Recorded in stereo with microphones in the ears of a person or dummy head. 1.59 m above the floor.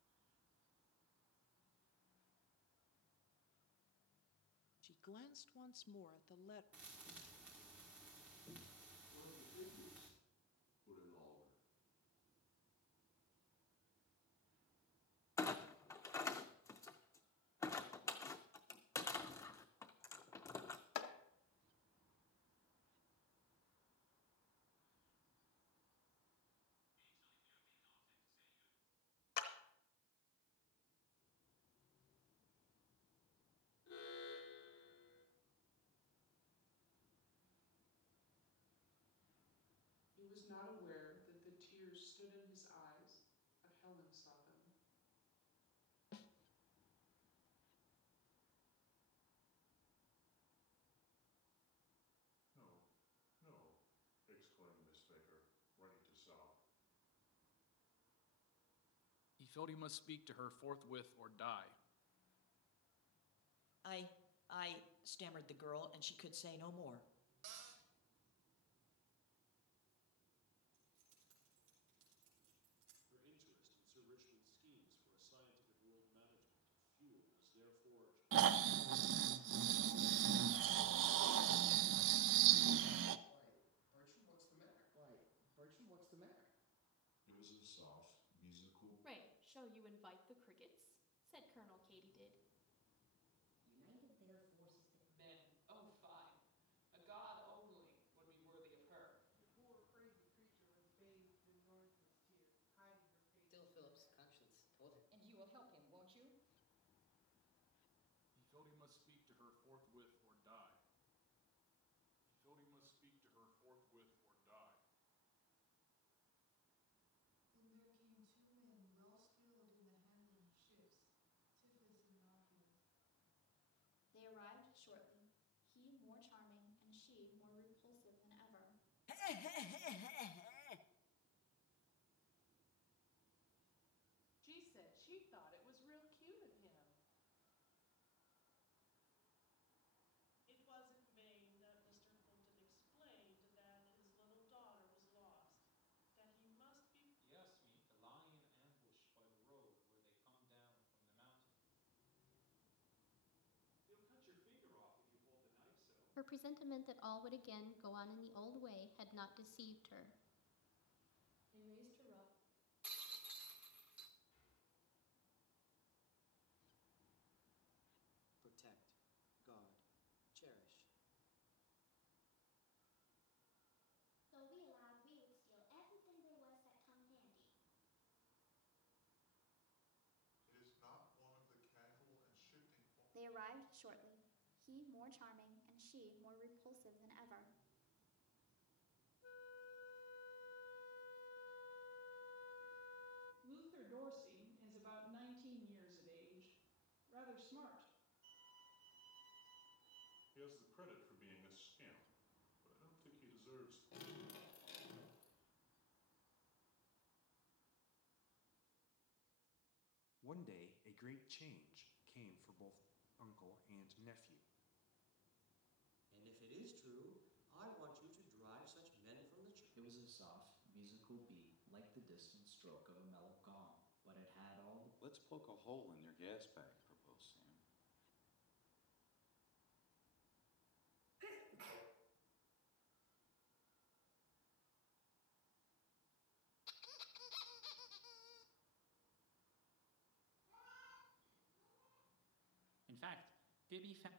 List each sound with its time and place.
4.8 s a woman speaking: 55° left (ahead or behind), 0.6 m
6.7 s a thud: centre (ahead or behind), 1.6 m
9.1 s a man speaking: 40° left (ahead or behind), 8.5 m
15.4 s a clunk: 10° left (ahead or behind), 0.5 m
20.9 s chopping: 75° left (ahead or behind), 0.9 m
27.0 s whispering: 65° left (ahead or behind), 5.5 m
29.4 s a clap: 45° left (ahead or behind), 1.0 m
33.9 s an alarm: 80° left, 2 m
40.2 s a woman speaking: 60° left (ahead or behind), 9 m
46.1 s a snare drum: 60° left (ahead or behind), 0.8 m
52.5 s a man speaking: 30° left (ahead or behind), 5.5 m
59.4 s a man speaking: 65° left (ahead or behind), 0.6 m
63.8 s a man speaking: 60° left (ahead or behind), 0.9 m
67.4 s a cupboard door: 60° right (ahead or behind), 1.9 m
70.7 s keys jangling: 70° right (ahead or behind), 4.5 m
73.1 s a man speaking: 75° right (ahead or behind), 3 m
78.3 s snoring: 65° right (ahead or behind), 0.5 m
83.3 s a man speaking: 70° left (ahead or behind), 8 m
84.9 s a man speaking: 30° right (ahead or behind), 1.4 m
87.3 s a man speaking: 90° left, 7 m
89.0 s a woman speaking: centre (ahead or behind), 1.9 m
93.7 s a man speaking: 50° right (ahead or behind), 2 m
95.1 s a woman speaking: 50° right (ahead or behind), 5 m
99.4 s a woman speaking: 10° left (ahead or behind), 6.5 m
103.5 s a man speaking: 55° left (ahead or behind), 2.5 m
105.1 s a woman speaking: 25° right (ahead or behind), 2.0 m
108.3 s a man speaking: 20° right (ahead or behind), 1.3 m
112.3 s a man speaking: 10° right (ahead or behind), 2.5 m
117.5 s a woman speaking: 85° right, 4.5 m
124.1 s a woman speaking: 65° left (ahead or behind), 2.5 m
129.1 s laughter: 45° left (ahead or behind), 0.7 m
134.4 s a woman speaking: 25° left (ahead or behind), 2.5 m
140.5 s a woman speaking: 40° left (ahead or behind), 4 m
147.2 s a man speaking: 20° right (ahead or behind), 7.5 m
153.9 s a man speaking: 35° right (ahead or behind), 3.5 m
156.2 s a woman speaking: 75° left (ahead or behind), 0.7 m
161.5 s a woman speaking: 30° right (ahead or behind), 4.5 m
162.8 s a rattle: 10° right (ahead or behind), 0.7 m
164.3 s breathing: 40° left (ahead or behind), 4 m
168.4 s a man speaking: 70° left (ahead or behind), 1.1 m
174.3 s a woman speaking: 70° left (ahead or behind), 2.5 m
180.5 s a man speaking: 70° left (ahead or behind), 5.5 m
183.1 s a woman speaking: 45° right (ahead or behind), 0.8 m
189.2 s a flute: 80° left, 1.0 m
193.4 s a woman speaking: 35° right (ahead or behind), 1.9 m
198.2 s a violin: 50° right (ahead or behind), 5 m
200.3 s a man speaking: 10° left (ahead or behind), 5 m
203.9 s dripping: 55° left (ahead or behind), 4 m
210.2 s a man speaking: 60° left (ahead or behind), 0.6 m
216.1 s a man speaking: 75° right (ahead or behind), 3.5 m
219.8 s a man speaking: 65° right (ahead or behind), 1.4 m
225.0 s a man speaking: 25° left (ahead or behind), 0.6 m
231.2 s a sneeze: 75° right (ahead or behind), 4 m
236.7 s a squeak: 60° left (ahead or behind), 0.8 m
240.5 s a cat meowing: 15° right (ahead or behind), 7.5 m
242.9 s a man speaking: 55° right (ahead or behind), 0.7 m